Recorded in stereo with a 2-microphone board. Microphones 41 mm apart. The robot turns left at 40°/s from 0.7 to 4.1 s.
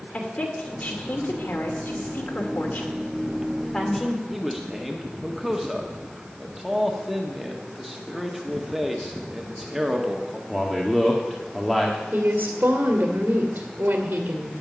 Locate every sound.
0.1 s a woman speaking: 30° left (ahead or behind), 2.5 m; by 4.2 s 5° left (ahead or behind), 2.5 m
4.3 s a man speaking: 5° right (ahead or behind), 1.4 m
10.5 s a man speaking: 10° left (ahead or behind), 1.2 m
12.1 s a woman speaking: 50° right (ahead or behind), 1.6 m